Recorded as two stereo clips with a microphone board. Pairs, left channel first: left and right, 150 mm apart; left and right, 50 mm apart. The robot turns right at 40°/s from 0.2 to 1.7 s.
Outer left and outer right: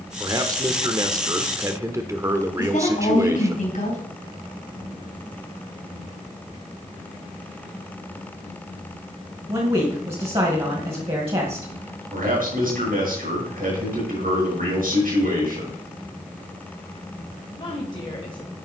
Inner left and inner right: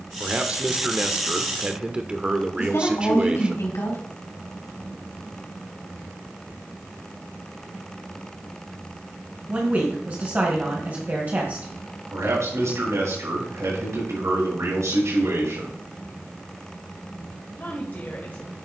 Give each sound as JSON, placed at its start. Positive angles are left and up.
{"t": 0.2, "sound": "a man speaking", "side_deg": -25, "distance_m": 0.9}
{"t": 2.6, "sound": "a woman speaking", "side_deg": 60, "distance_m": 4.0}
{"t": 9.5, "sound": "a man speaking", "side_deg": -40, "distance_m": 2.0}
{"t": 12.1, "sound": "a man speaking", "side_deg": -75, "distance_m": 5.5}
{"t": 17.6, "sound": "a woman speaking", "side_deg": 35, "distance_m": 1.4}